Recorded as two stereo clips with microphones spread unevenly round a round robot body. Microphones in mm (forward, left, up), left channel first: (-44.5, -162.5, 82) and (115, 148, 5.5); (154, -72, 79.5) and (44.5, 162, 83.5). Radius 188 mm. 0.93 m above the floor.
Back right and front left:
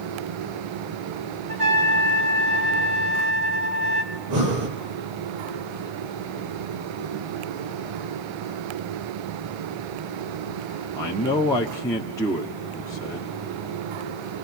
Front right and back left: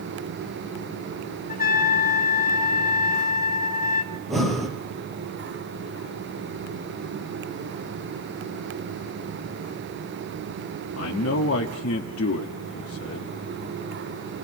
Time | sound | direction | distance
1.5 | a trumpet | 10° right | 3.5 m
4.1 | breathing | 25° left | 6.5 m
11.0 | a man speaking | 35° right | 1.7 m